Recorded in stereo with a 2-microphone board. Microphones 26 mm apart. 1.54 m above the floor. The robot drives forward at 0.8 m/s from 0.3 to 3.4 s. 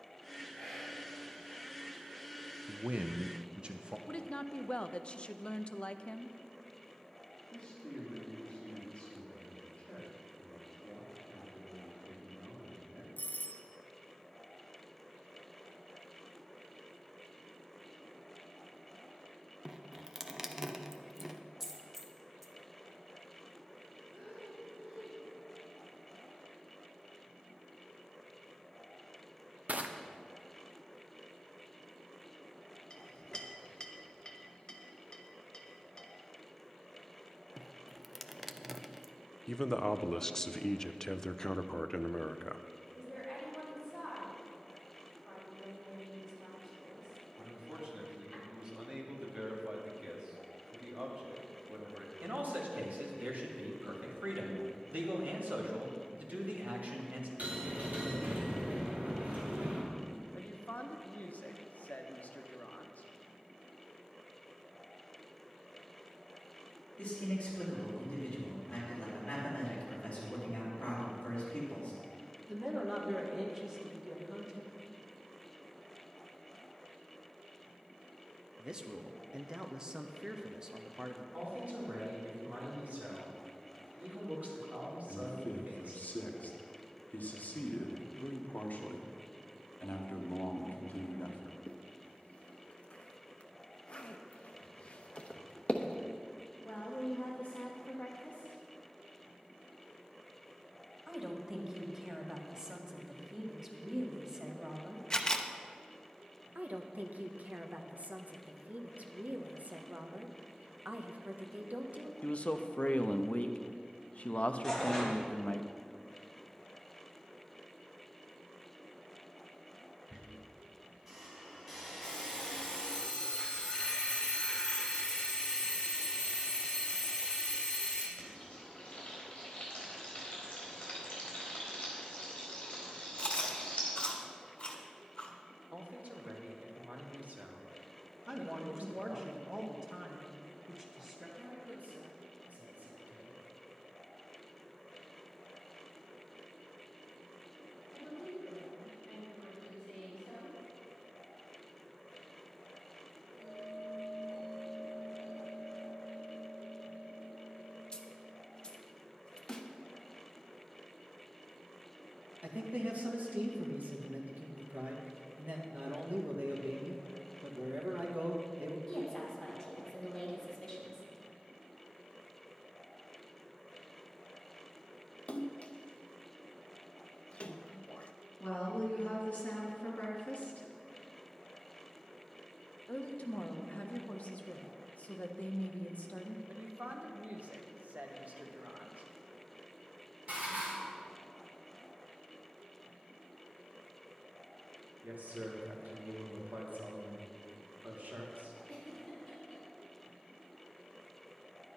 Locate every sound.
0.5 s whispering: 30° left (ahead or behind), 4.5 m; by 1.0 s 25° left (ahead or behind), 4.5 m
2.7 s a man speaking: 50° right (ahead or behind), 0.5 m; by 4.0 s 35° right (ahead or behind), 0.8 m
4.1 s a woman speaking: 40° left (ahead or behind), 0.5 m
7.5 s a man speaking: 30° left (ahead or behind), 3.5 m
13.2 s a doorbell: 75° left (ahead or behind), 0.7 m
19.6 s dripping: 10° right (ahead or behind), 0.7 m
21.6 s a dropped coin: 5° right (ahead or behind), 1.4 m
24.1 s breathing: 30° right (ahead or behind), 3.5 m
29.7 s crushing: 70° right (ahead or behind), 0.8 m
32.9 s a clink: 30° left (ahead or behind), 1.2 m
37.6 s dripping: centre (ahead or behind), 0.5 m
39.5 s a man speaking: 20° left (ahead or behind), 0.5 m
43.0 s a woman speaking: 5° left (ahead or behind), 4 m
47.4 s a man speaking: 25° right (ahead or behind), 2.5 m
52.2 s a man speaking: 70° right (ahead or behind), 2 m
57.4 s a bell: 70° right (ahead or behind), 4 m
60.3 s a woman speaking: 70° left (ahead or behind), 1.0 m
67.0 s a man speaking: 40° left (ahead or behind), 3 m
72.5 s a woman speaking: 10° right (ahead or behind), 2 m
78.6 s a man speaking: 25° right (ahead or behind), 0.8 m
81.3 s a man speaking: 60° right (ahead or behind), 4.5 m
85.1 s a man speaking: 70° left (ahead or behind), 1.3 m
91.7 s a zipper: 50° left (ahead or behind), 1.0 m
96.6 s a woman speaking: 55° left (ahead or behind), 1.3 m
101.1 s a woman speaking: 20° right (ahead or behind), 1.9 m
105.1 s a camera shutter: 25° left (ahead or behind), 0.8 m
106.5 s a woman speaking: 65° right (ahead or behind), 1.0 m
112.2 s a man speaking: 50° left (ahead or behind), 0.7 m
114.6 s tearing paper: 15° left (ahead or behind), 2.5 m
120.1 s a squeak: 5° right (ahead or behind), 2.5 m
122.0 s an alarm clock: 25° left (ahead or behind), 2.5 m
128.2 s frying: 45° left (ahead or behind), 4 m
133.2 s chewing: 40° left (ahead or behind), 1.5 m
135.7 s a man speaking: 65° right (ahead or behind), 1.6 m
138.3 s a woman speaking: 15° right (ahead or behind), 1.2 m
141.4 s a man speaking: 80° right, 3 m
147.9 s a woman speaking: 25° left (ahead or behind), 4 m
153.4 s a bell: 40° right (ahead or behind), 4.5 m
157.9 s a dropped coin: 35° left (ahead or behind), 1.1 m
159.5 s a snare drum: 25° left (ahead or behind), 1.0 m
162.4 s a man speaking: 80° right, 1.7 m
168.9 s a woman speaking: 20° left (ahead or behind), 3 m
175.3 s a splash: 45° left (ahead or behind), 0.6 m
178.4 s a woman speaking: 65° left (ahead or behind), 3 m
182.9 s a woman speaking: 60° left (ahead or behind), 1.2 m
186.5 s a woman speaking: 65° right (ahead or behind), 1.3 m
190.3 s dishes clattering: 65° right (ahead or behind), 3.5 m
195.0 s a man speaking: 75° right (ahead or behind), 2 m
198.7 s a giggle: 20° left (ahead or behind), 5 m